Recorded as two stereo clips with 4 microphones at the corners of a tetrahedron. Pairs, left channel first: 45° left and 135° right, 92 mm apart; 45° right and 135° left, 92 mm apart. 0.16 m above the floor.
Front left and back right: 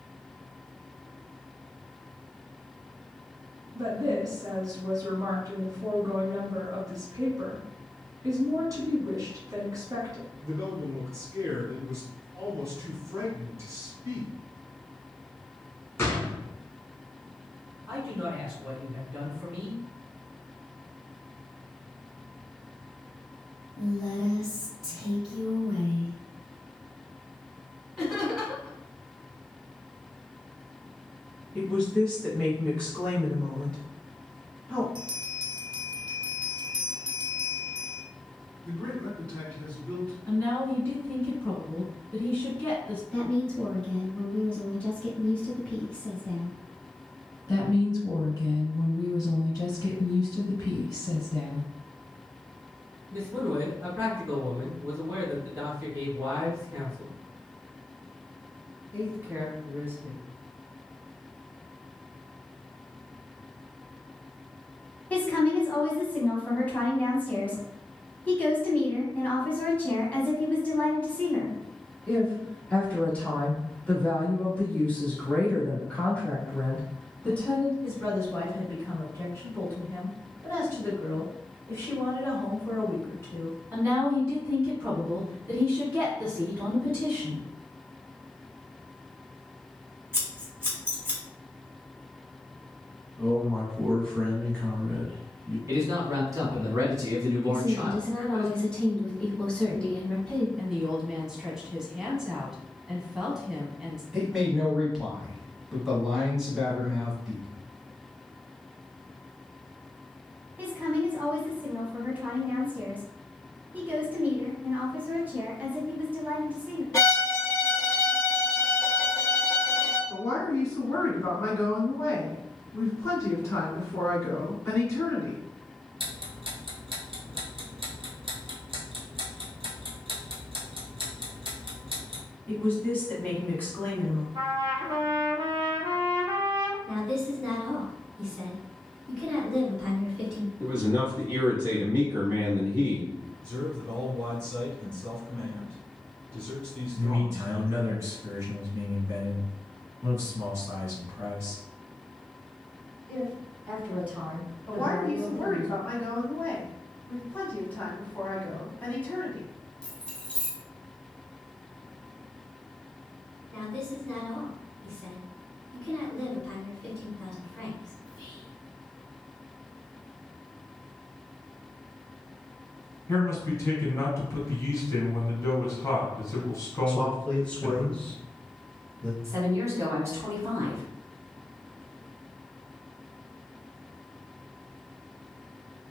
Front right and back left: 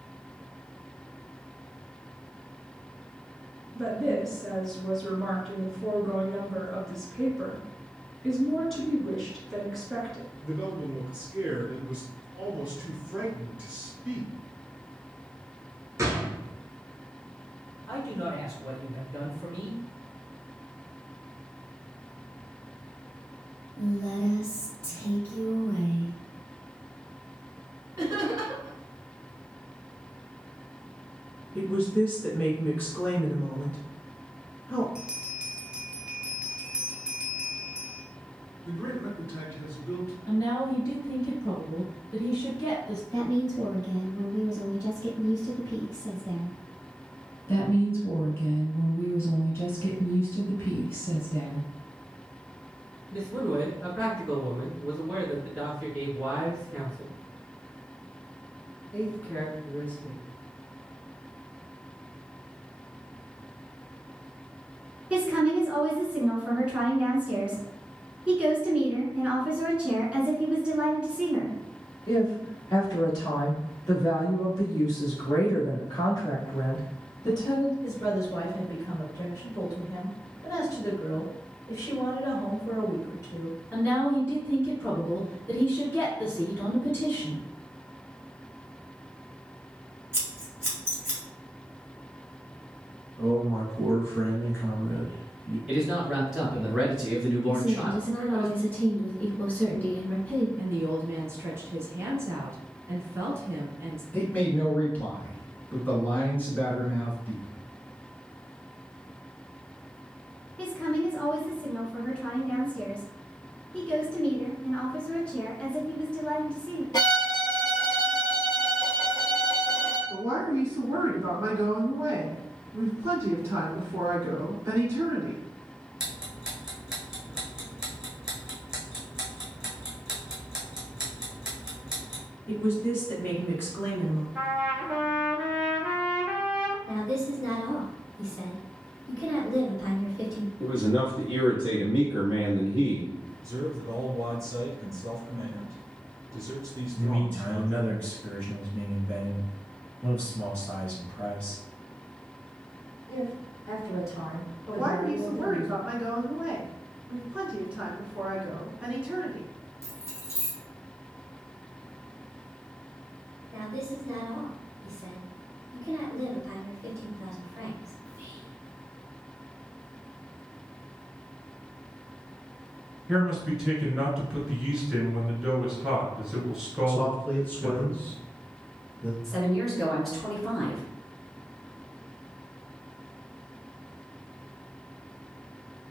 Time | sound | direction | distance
3.8 | a woman speaking | 135° right | 1.6 m
10.4 | a man speaking | 160° right | 1.6 m
16.0 | a gunshot | 95° left | 1.0 m
17.9 | a man speaking | 60° right | 2.0 m
23.8 | a woman speaking | 50° right | 1.7 m
28.0 | laughter | 135° left | 1.6 m
31.6 | a woman speaking | 15° right | 1.0 m
35.0 | a bell | 145° right | 0.6 m
38.6 | a man speaking | 15° right | 1.9 m
40.3 | a woman speaking | 20° right | 1.7 m
43.1 | a woman speaking | 25° right | 2.0 m
47.5 | a woman speaking | 10° left | 2.0 m
53.1 | a man speaking | 115° right | 1.7 m
58.9 | a man speaking | 100° right | 1.1 m
65.1 | a woman speaking | 85° left | 1.2 m
72.1 | a woman speaking | 25° right | 1.6 m
77.8 | a woman speaking | 10° right | 1.8 m
83.7 | a woman speaking | 85° right | 1.3 m
90.1 | scissors | straight behind | 1.7 m
93.2 | a man speaking | 25° right | 1.2 m
95.7 | a man speaking | 150° right | 1.5 m
97.5 | a woman speaking | 15° right | 1.0 m
100.6 | a woman speaking | 145° left | 1.1 m
104.1 | a man speaking | 55° right | 1.1 m
110.6 | a woman speaking | 100° right | 1.1 m
116.9 | a violin | 5° right | 1.2 m
120.1 | a woman speaking | 95° left | 1.6 m
126.0 | ticking | 145° right | 1.0 m
132.5 | a woman speaking | 5° right | 1.2 m
134.3 | a trumpet | 155° right | 1.1 m
136.9 | a woman speaking | 60° right | 1.9 m
140.6 | a man speaking | 160° left | 1.4 m
143.4 | a man speaking | 120° left | 1.7 m
146.9 | a man speaking | 105° right | 1.8 m
153.1 | a woman speaking | 70° right | 1.2 m
154.7 | a woman speaking | 80° left | 1.1 m
159.8 | keys jangling | 30° right | 0.9 m
163.5 | a woman speaking | 125° left | 1.7 m
168.0 | whispering | 105° left | 1.4 m
173.1 | a man speaking | 55° left | 1.3 m
176.9 | a man speaking | 15° right | 1.0 m
179.2 | a woman speaking | 130° right | 1.8 m